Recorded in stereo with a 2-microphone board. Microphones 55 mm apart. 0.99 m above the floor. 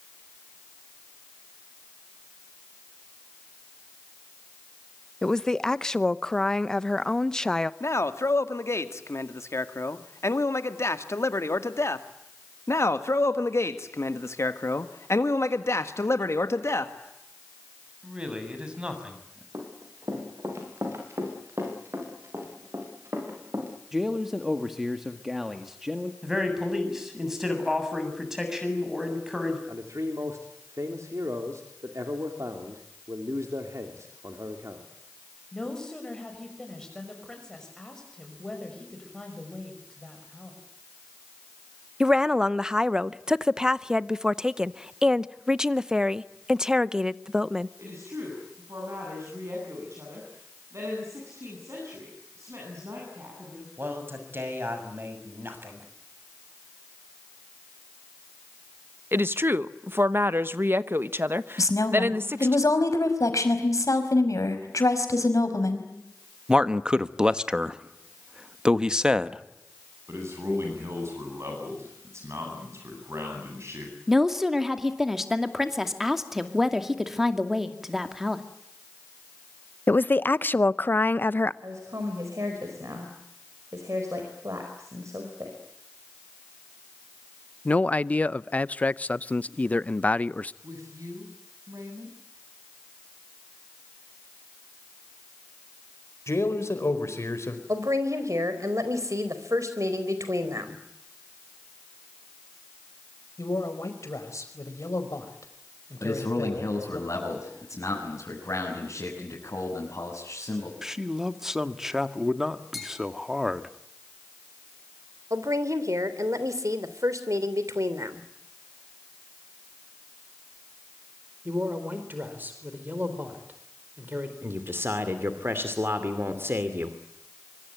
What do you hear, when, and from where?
5.2 s a woman speaking: 10° left (ahead or behind), 0.9 m
7.8 s a man speaking: 60° left (ahead or behind), 1.9 m
12.7 s a man speaking: 60° left (ahead or behind), 1.8 m
18.0 s a man speaking: 20° right (ahead or behind), 6.5 m
19.5 s running footsteps: 65° right (ahead or behind), 9.5 m; by 23.7 s 50° right (ahead or behind), 9 m
23.9 s a man speaking: 5° right (ahead or behind), 1.8 m
26.2 s a man speaking: 10° right (ahead or behind), 7.5 m
29.7 s a man speaking: 70° right (ahead or behind), 3.5 m
35.5 s a woman speaking: 15° left (ahead or behind), 6 m
42.0 s a woman speaking: 10° right (ahead or behind), 0.8 m
47.8 s a woman speaking: 60° right (ahead or behind), 9 m
53.8 s a man speaking: 45° right (ahead or behind), 6.5 m
59.1 s a woman speaking: 45° right (ahead or behind), 1.1 m
61.6 s a woman speaking: 90° left, 5 m
66.5 s a man speaking: 15° right (ahead or behind), 1.1 m
70.1 s a man speaking: 60° right (ahead or behind), 9.5 m
74.1 s a woman speaking: 5° right (ahead or behind), 2.5 m
79.9 s a woman speaking: 40° left (ahead or behind), 0.8 m
81.6 s a woman speaking: 70° right (ahead or behind), 5 m
87.7 s a man speaking: 30° left (ahead or behind), 0.6 m
90.6 s a woman speaking: 85° right, 8.5 m
96.3 s a man speaking: 60° left (ahead or behind), 4.5 m
97.7 s a woman speaking: 80° right, 4.5 m
103.4 s a man speaking: 70° left (ahead or behind), 5 m
106.0 s a man speaking: 65° left (ahead or behind), 6.5 m
110.8 s a man speaking: 10° right (ahead or behind), 1.5 m
112.7 s a bell: centre (ahead or behind), 8.5 m
115.3 s a woman speaking: 85° right, 2.5 m
121.5 s a man speaking: 35° right (ahead or behind), 4.5 m
124.4 s a man speaking: 45° right (ahead or behind), 2.5 m